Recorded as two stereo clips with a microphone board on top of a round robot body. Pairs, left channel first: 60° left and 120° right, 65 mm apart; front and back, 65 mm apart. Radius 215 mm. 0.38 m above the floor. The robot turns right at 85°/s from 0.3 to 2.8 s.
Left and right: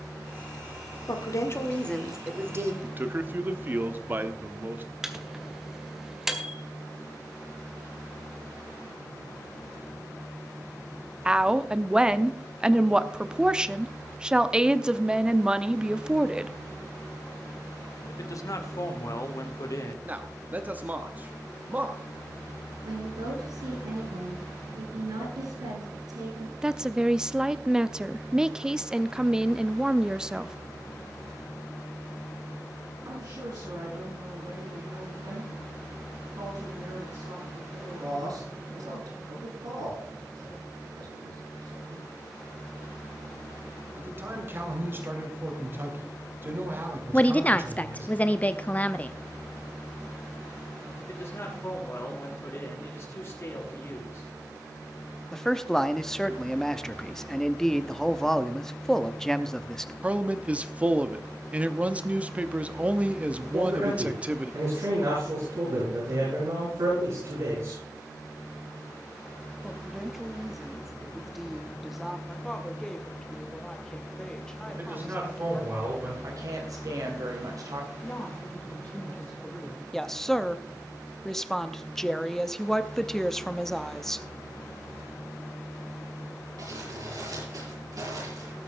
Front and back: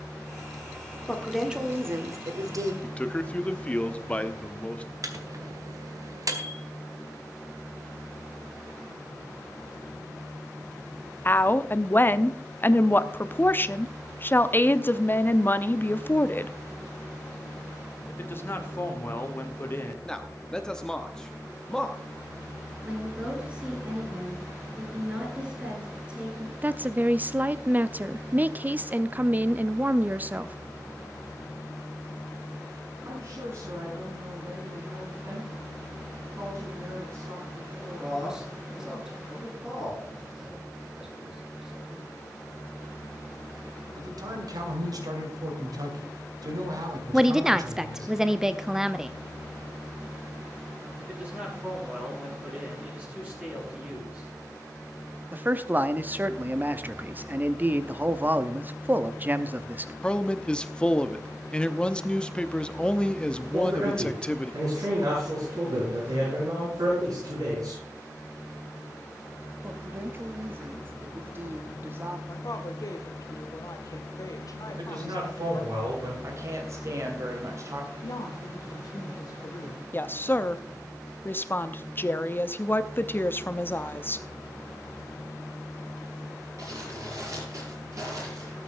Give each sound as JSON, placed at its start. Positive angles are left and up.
{"t": 1.1, "sound": "a woman speaking", "azimuth_deg": 70, "distance_m": 2.0}
{"t": 2.8, "sound": "a man speaking", "azimuth_deg": -65, "distance_m": 1.2}
{"t": 5.0, "sound": "a microwave", "azimuth_deg": 160, "distance_m": 2.0}
{"t": 11.2, "sound": "a woman speaking", "azimuth_deg": -45, "distance_m": 1.0}
{"t": 18.1, "sound": "a man speaking", "azimuth_deg": 50, "distance_m": 2.5}
{"t": 20.1, "sound": "a man speaking", "azimuth_deg": -70, "distance_m": 1.3}
{"t": 22.9, "sound": "a woman speaking", "azimuth_deg": -105, "distance_m": 8.5}
{"t": 26.6, "sound": "a woman speaking", "azimuth_deg": 175, "distance_m": 0.8}
{"t": 33.0, "sound": "a woman speaking", "azimuth_deg": -135, "distance_m": 7.0}
{"t": 37.7, "sound": "a man speaking", "azimuth_deg": -100, "distance_m": 6.5}
{"t": 44.0, "sound": "a man speaking", "azimuth_deg": -175, "distance_m": 2.5}
{"t": 47.1, "sound": "a woman speaking", "azimuth_deg": 105, "distance_m": 0.8}
{"t": 51.0, "sound": "a man speaking", "azimuth_deg": 110, "distance_m": 6.0}
{"t": 55.3, "sound": "a man speaking", "azimuth_deg": 140, "distance_m": 1.1}
{"t": 60.0, "sound": "a man speaking", "azimuth_deg": -65, "distance_m": 1.1}
{"t": 63.5, "sound": "a man speaking", "azimuth_deg": -145, "distance_m": 8.0}
{"t": 69.6, "sound": "a woman speaking", "azimuth_deg": 155, "distance_m": 1.5}
{"t": 72.3, "sound": "a woman speaking", "azimuth_deg": -15, "distance_m": 2.0}
{"t": 74.7, "sound": "a man speaking", "azimuth_deg": -175, "distance_m": 6.5}
{"t": 76.2, "sound": "a woman speaking", "azimuth_deg": -140, "distance_m": 3.5}
{"t": 78.0, "sound": "a woman speaking", "azimuth_deg": 0, "distance_m": 1.9}
{"t": 79.9, "sound": "a woman speaking", "azimuth_deg": -20, "distance_m": 1.1}
{"t": 86.6, "sound": "crumpling", "azimuth_deg": -140, "distance_m": 8.5}